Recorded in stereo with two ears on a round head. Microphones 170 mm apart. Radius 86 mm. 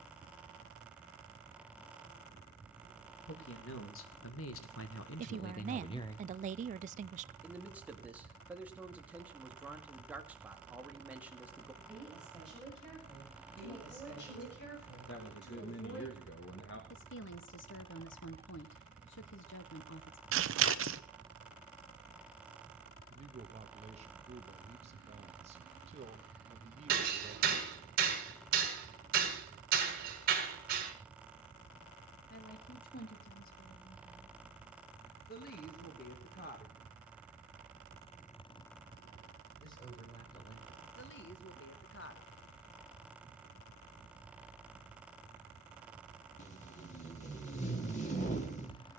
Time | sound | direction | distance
3.3 | a man speaking | 65° left (ahead or behind) | 2.5 m
5.2 | a woman speaking | 40° right (ahead or behind) | 0.6 m
7.4 | a man speaking | 5° right (ahead or behind) | 1.9 m
11.8 | a woman speaking | 10° left (ahead or behind) | 8 m
13.5 | a woman speaking | 60° left (ahead or behind) | 9 m
15.1 | a man speaking | 60° left (ahead or behind) | 1.8 m
16.9 | a woman speaking | 65° left (ahead or behind) | 1.0 m
20.3 | scissors | 70° right (ahead or behind) | 0.8 m
23.1 | a man speaking | 35° right (ahead or behind) | 1.6 m
26.9 | hammering | 50° right (ahead or behind) | 5.5 m
32.3 | a woman speaking | 50° left (ahead or behind) | 2 m
35.3 | a woman speaking | 45° left (ahead or behind) | 2.0 m
39.6 | a man speaking | 25° left (ahead or behind) | 5 m
41.0 | a woman speaking | 60° left (ahead or behind) | 1.6 m
46.4 | tape being pulled | 35° left (ahead or behind) | 2 m